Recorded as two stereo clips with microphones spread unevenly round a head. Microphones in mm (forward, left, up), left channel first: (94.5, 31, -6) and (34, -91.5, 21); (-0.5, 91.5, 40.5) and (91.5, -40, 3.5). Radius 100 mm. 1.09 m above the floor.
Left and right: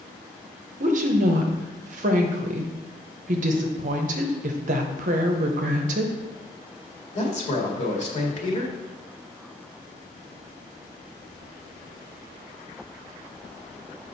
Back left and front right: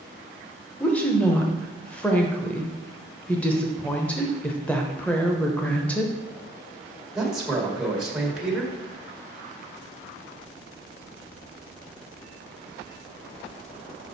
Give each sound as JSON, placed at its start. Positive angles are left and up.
{"t": 0.8, "sound": "a woman speaking", "azimuth_deg": -145, "distance_m": 0.8}
{"t": 7.1, "sound": "a man speaking", "azimuth_deg": 30, "distance_m": 1.9}